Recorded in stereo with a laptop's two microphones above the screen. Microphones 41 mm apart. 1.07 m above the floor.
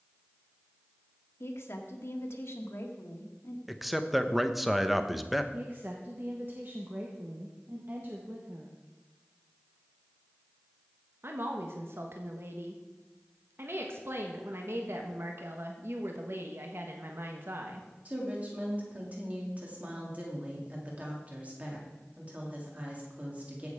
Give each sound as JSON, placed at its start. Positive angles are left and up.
{"t": 1.4, "sound": "a woman speaking", "side_deg": 70, "distance_m": 1.8}
{"t": 3.7, "sound": "a man speaking", "side_deg": 0, "distance_m": 0.6}
{"t": 5.5, "sound": "a woman speaking", "side_deg": -45, "distance_m": 1.1}
{"t": 11.2, "sound": "a woman speaking", "side_deg": -60, "distance_m": 1.2}
{"t": 18.1, "sound": "a woman speaking", "side_deg": -35, "distance_m": 2.5}